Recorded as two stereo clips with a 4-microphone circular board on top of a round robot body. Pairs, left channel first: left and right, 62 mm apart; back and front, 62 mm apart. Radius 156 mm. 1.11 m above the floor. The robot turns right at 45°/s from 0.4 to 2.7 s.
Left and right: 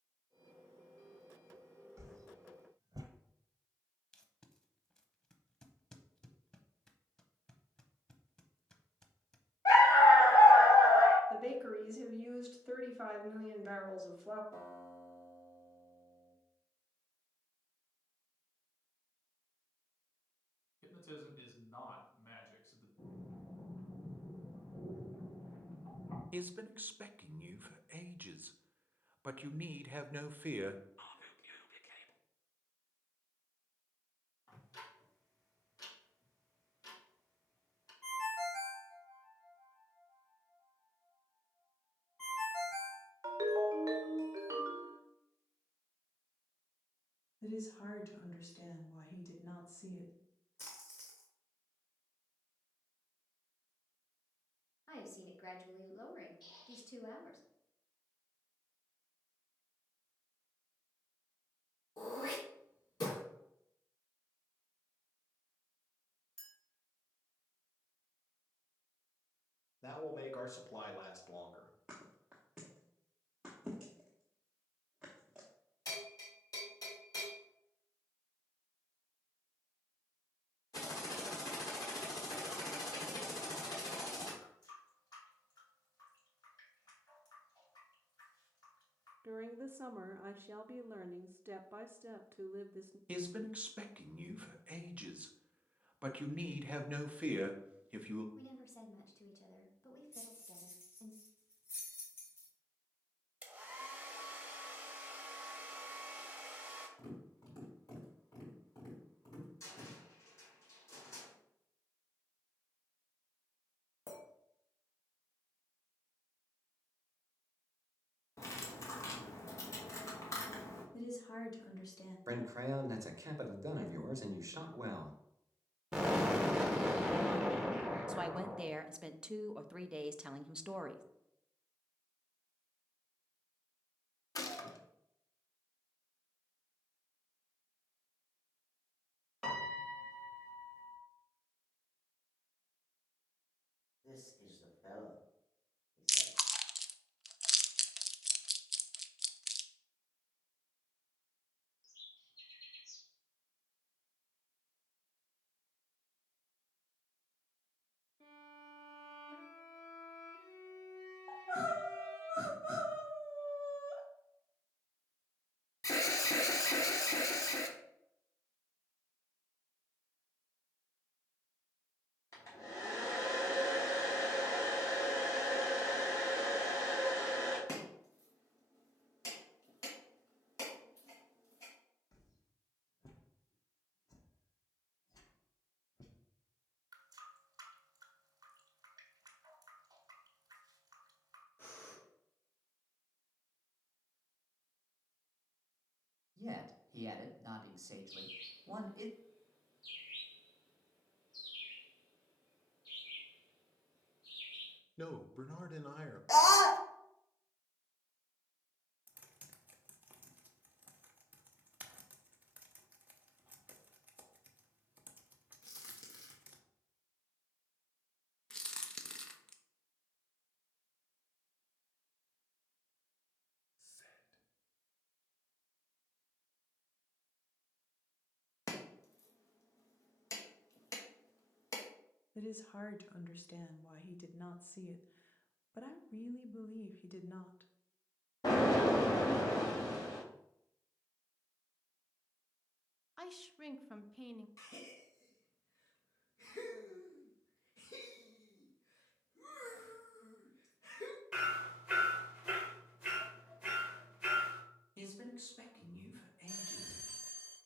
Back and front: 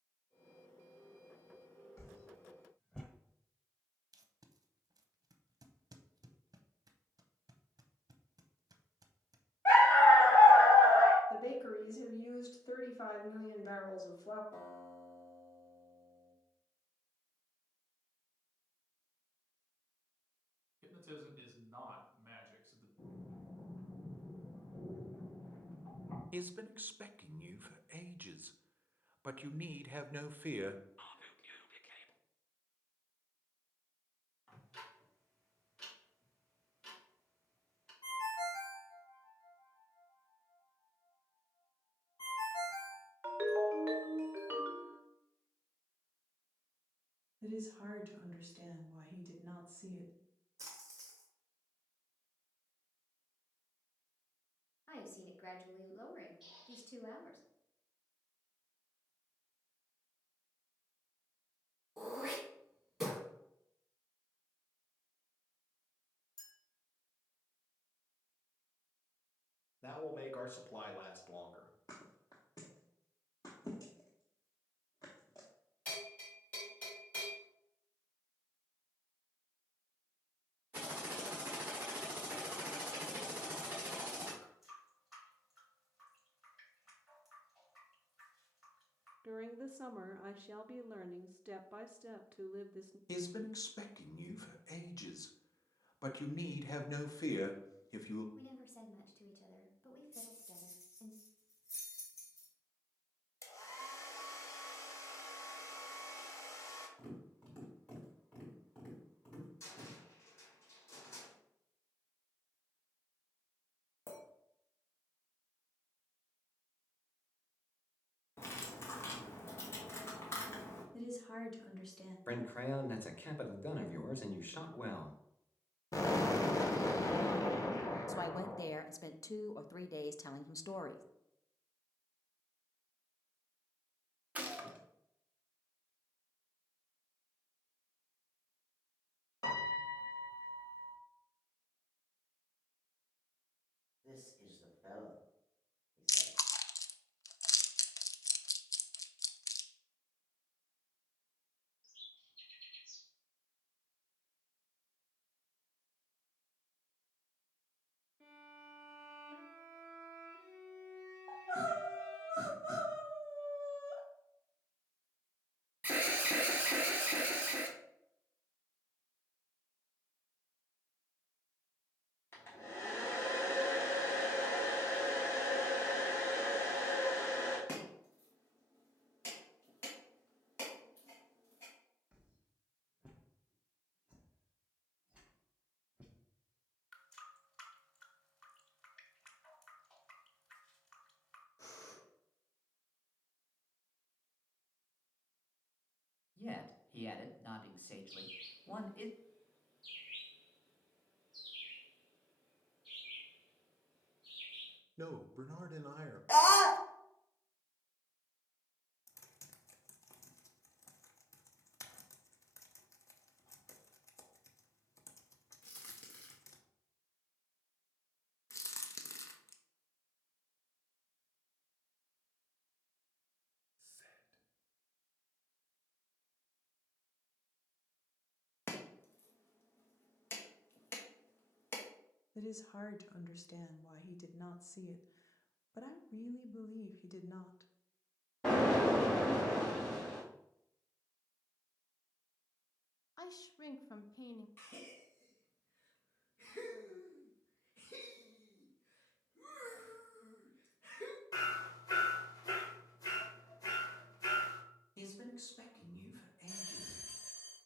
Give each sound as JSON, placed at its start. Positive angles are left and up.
{"t": 2.0, "sound": "a whoosh", "azimuth_deg": -135, "distance_m": 1.1}
{"t": 4.1, "sound": "tape being pulled", "azimuth_deg": 15, "distance_m": 0.8}
{"t": 9.7, "sound": "a dog barking", "azimuth_deg": 120, "distance_m": 1.1}
{"t": 11.3, "sound": "a woman speaking", "azimuth_deg": 180, "distance_m": 1.9}
{"t": 14.5, "sound": "a guitar", "azimuth_deg": 125, "distance_m": 3.0}
{"t": 20.8, "sound": "a man speaking", "azimuth_deg": 55, "distance_m": 2.5}
{"t": 23.0, "sound": "breathing", "azimuth_deg": 120, "distance_m": 2.5}
{"t": 26.3, "sound": "a man speaking", "azimuth_deg": -45, "distance_m": 0.7}
{"t": 31.0, "sound": "whispering", "azimuth_deg": 125, "distance_m": 0.8}
{"t": 34.5, "sound": "ticking", "azimuth_deg": 100, "distance_m": 2.5}
{"t": 38.0, "sound": "a ringtone", "azimuth_deg": 180, "distance_m": 0.6}
{"t": 43.2, "sound": "a ringtone", "azimuth_deg": -65, "distance_m": 0.5}
{"t": 47.4, "sound": "a woman speaking", "azimuth_deg": 60, "distance_m": 2.5}
{"t": 50.6, "sound": "a splash", "azimuth_deg": 40, "distance_m": 0.8}
{"t": 54.9, "sound": "a woman speaking", "azimuth_deg": 125, "distance_m": 2.0}
{"t": 56.4, "sound": "a squeak", "azimuth_deg": 80, "distance_m": 1.7}
{"t": 62.0, "sound": "throat clearing", "azimuth_deg": 85, "distance_m": 2.5}
{"t": 66.4, "sound": "a clink", "azimuth_deg": 175, "distance_m": 1.7}
{"t": 69.8, "sound": "a man speaking", "azimuth_deg": 120, "distance_m": 1.5}
{"t": 71.9, "sound": "a thud", "azimuth_deg": -170, "distance_m": 0.6}
{"t": 75.8, "sound": "a bell", "azimuth_deg": 110, "distance_m": 3.0}
{"t": 80.7, "sound": "typing on a keyboard", "azimuth_deg": 65, "distance_m": 1.0}
{"t": 84.4, "sound": "a running tap", "azimuth_deg": 90, "distance_m": 3.0}
{"t": 89.2, "sound": "a woman speaking", "azimuth_deg": -60, "distance_m": 0.6}
{"t": 93.1, "sound": "a man speaking", "azimuth_deg": -160, "distance_m": 0.8}
{"t": 98.3, "sound": "a woman speaking", "azimuth_deg": 130, "distance_m": 1.6}
{"t": 100.1, "sound": "keys jangling", "azimuth_deg": 140, "distance_m": 2.0}
{"t": 103.4, "sound": "a hair dryer", "azimuth_deg": -160, "distance_m": 1.5}
{"t": 107.0, "sound": "tapping", "azimuth_deg": 105, "distance_m": 3.5}
{"t": 109.6, "sound": "a cupboard door", "azimuth_deg": 135, "distance_m": 1.8}
{"t": 114.1, "sound": "a clink", "azimuth_deg": 135, "distance_m": 1.3}
{"t": 118.4, "sound": "cutlery clinking", "azimuth_deg": 130, "distance_m": 1.0}
{"t": 120.9, "sound": "a woman speaking", "azimuth_deg": 95, "distance_m": 1.9}
{"t": 122.3, "sound": "a man speaking", "azimuth_deg": -120, "distance_m": 1.0}
{"t": 125.9, "sound": "an explosion", "azimuth_deg": -170, "distance_m": 1.5}
{"t": 128.1, "sound": "a woman speaking", "azimuth_deg": -165, "distance_m": 0.7}
{"t": 134.3, "sound": "a gunshot", "azimuth_deg": 65, "distance_m": 0.7}
{"t": 139.4, "sound": "a piano", "azimuth_deg": 170, "distance_m": 2.5}
{"t": 144.0, "sound": "a man speaking", "azimuth_deg": 70, "distance_m": 2.5}
{"t": 146.1, "sound": "chewing", "azimuth_deg": -175, "distance_m": 0.6}
{"t": 151.8, "sound": "a bird", "azimuth_deg": 110, "distance_m": 2.0}
{"t": 158.2, "sound": "a violin", "azimuth_deg": 85, "distance_m": 0.8}
{"t": 161.3, "sound": "crying", "azimuth_deg": 140, "distance_m": 0.7}
{"t": 165.8, "sound": "an alarm", "azimuth_deg": 60, "distance_m": 1.0}
{"t": 172.3, "sound": "a hair dryer", "azimuth_deg": 125, "distance_m": 1.4}
{"t": 177.7, "sound": "chopping", "azimuth_deg": 125, "distance_m": 1.8}
{"t": 182.1, "sound": "a whoosh", "azimuth_deg": 70, "distance_m": 0.9}
{"t": 186.9, "sound": "a running tap", "azimuth_deg": -100, "distance_m": 0.9}
{"t": 191.6, "sound": "breathing", "azimuth_deg": 145, "distance_m": 2.0}
{"t": 196.4, "sound": "a man speaking", "azimuth_deg": -120, "distance_m": 1.1}
{"t": 198.1, "sound": "a bird", "azimuth_deg": 90, "distance_m": 1.5}
{"t": 205.0, "sound": "a man speaking", "azimuth_deg": 15, "distance_m": 0.7}
{"t": 206.3, "sound": "a scream", "azimuth_deg": 120, "distance_m": 0.9}
{"t": 209.1, "sound": "typing on a keyboard", "azimuth_deg": -155, "distance_m": 0.9}
{"t": 215.6, "sound": "a crack", "azimuth_deg": 115, "distance_m": 0.7}
{"t": 218.5, "sound": "a crack", "azimuth_deg": 165, "distance_m": 1.0}
{"t": 223.8, "sound": "whispering", "azimuth_deg": 50, "distance_m": 1.2}
{"t": 228.7, "sound": "chopping", "azimuth_deg": 125, "distance_m": 1.0}
{"t": 232.3, "sound": "a woman speaking", "azimuth_deg": 150, "distance_m": 0.8}
{"t": 238.4, "sound": "an explosion", "azimuth_deg": 100, "distance_m": 1.6}
{"t": 243.2, "sound": "a woman speaking", "azimuth_deg": 180, "distance_m": 0.7}
{"t": 244.6, "sound": "a gasp", "azimuth_deg": 125, "distance_m": 1.5}
{"t": 251.3, "sound": "hammering", "azimuth_deg": -165, "distance_m": 1.4}
{"t": 255.0, "sound": "a man speaking", "azimuth_deg": 140, "distance_m": 3.0}
{"t": 256.5, "sound": "a bell", "azimuth_deg": -140, "distance_m": 0.9}